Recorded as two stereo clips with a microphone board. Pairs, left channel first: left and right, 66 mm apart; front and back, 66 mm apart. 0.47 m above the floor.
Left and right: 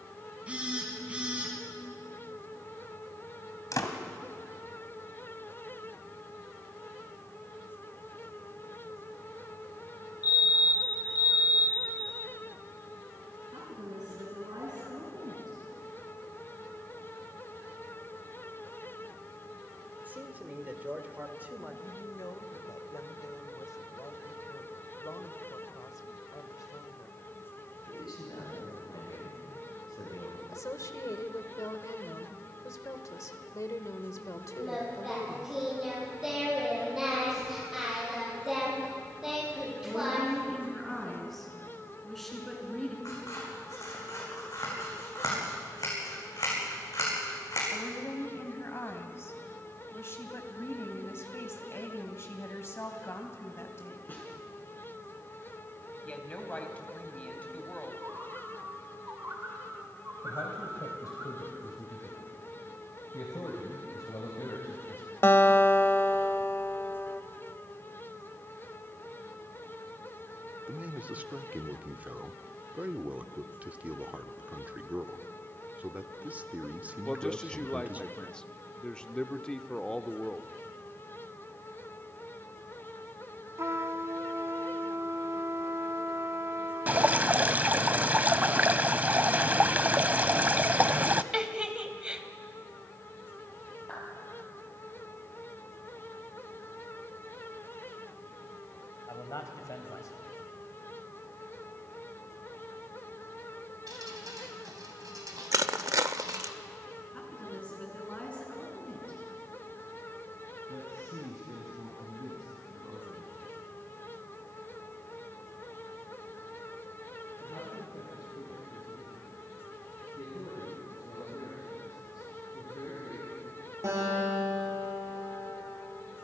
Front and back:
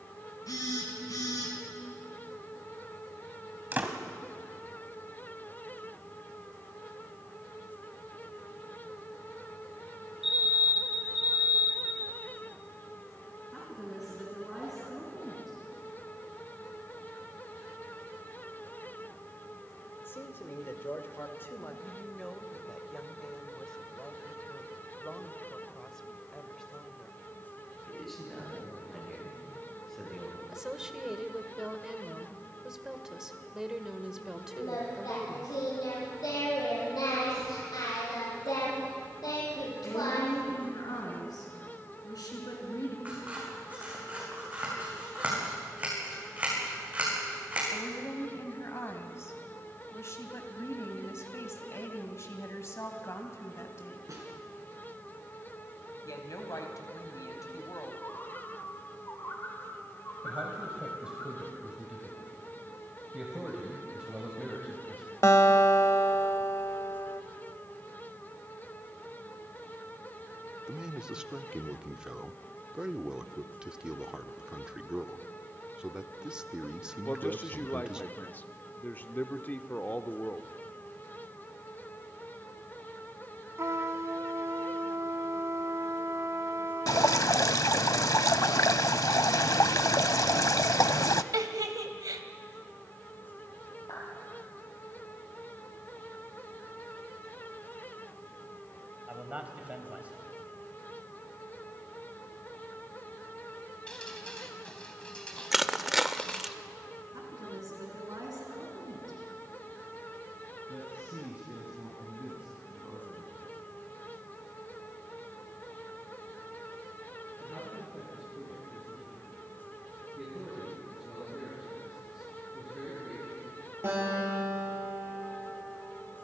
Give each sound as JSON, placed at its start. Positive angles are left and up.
{"t": 0.5, "sound": "a phone buzzing", "azimuth_deg": -20, "distance_m": 4.5}
{"t": 3.7, "sound": "a door slam", "azimuth_deg": 120, "distance_m": 2.0}
{"t": 10.2, "sound": "a fire alarm", "azimuth_deg": 100, "distance_m": 4.5}
{"t": 13.5, "sound": "a woman speaking", "azimuth_deg": -90, "distance_m": 5.0}
{"t": 20.0, "sound": "a man speaking", "azimuth_deg": -40, "distance_m": 1.9}
{"t": 21.8, "sound": "a woman speaking", "azimuth_deg": 80, "distance_m": 1.4}
{"t": 27.9, "sound": "a man speaking", "azimuth_deg": 85, "distance_m": 9.5}
{"t": 30.5, "sound": "a woman speaking", "azimuth_deg": 100, "distance_m": 1.8}
{"t": 34.6, "sound": "singing", "azimuth_deg": -10, "distance_m": 10.0}
{"t": 39.8, "sound": "a woman speaking", "azimuth_deg": 5, "distance_m": 5.0}
{"t": 43.0, "sound": "scissors", "azimuth_deg": 115, "distance_m": 9.5}
{"t": 47.7, "sound": "a woman speaking", "azimuth_deg": 40, "distance_m": 3.0}
{"t": 54.1, "sound": "a snare drum", "azimuth_deg": 150, "distance_m": 5.5}
{"t": 56.0, "sound": "a woman speaking", "azimuth_deg": 20, "distance_m": 3.5}
{"t": 58.0, "sound": "a bird", "azimuth_deg": -40, "distance_m": 2.5}
{"t": 60.2, "sound": "a man speaking", "azimuth_deg": 110, "distance_m": 3.0}
{"t": 65.2, "sound": "a guitar", "azimuth_deg": 40, "distance_m": 1.2}
{"t": 70.7, "sound": "a man speaking", "azimuth_deg": -120, "distance_m": 0.9}
{"t": 77.0, "sound": "a man speaking", "azimuth_deg": 25, "distance_m": 0.8}
{"t": 83.6, "sound": "a trumpet", "azimuth_deg": -135, "distance_m": 0.9}
{"t": 86.9, "sound": "dripping", "azimuth_deg": -25, "distance_m": 0.6}
{"t": 91.3, "sound": "a giggle", "azimuth_deg": -165, "distance_m": 1.5}
{"t": 93.9, "sound": "a clap", "azimuth_deg": 20, "distance_m": 10.0}
{"t": 99.1, "sound": "a man speaking", "azimuth_deg": 115, "distance_m": 3.0}
{"t": 103.9, "sound": "dripping", "azimuth_deg": -70, "distance_m": 3.5}
{"t": 105.5, "sound": "crushing", "azimuth_deg": -95, "distance_m": 0.8}
{"t": 107.1, "sound": "a woman speaking", "azimuth_deg": 160, "distance_m": 6.5}
{"t": 110.7, "sound": "a man speaking", "azimuth_deg": -115, "distance_m": 4.0}
{"t": 117.4, "sound": "a man speaking", "azimuth_deg": 95, "distance_m": 8.5}
{"t": 123.8, "sound": "a guitar", "azimuth_deg": -130, "distance_m": 9.0}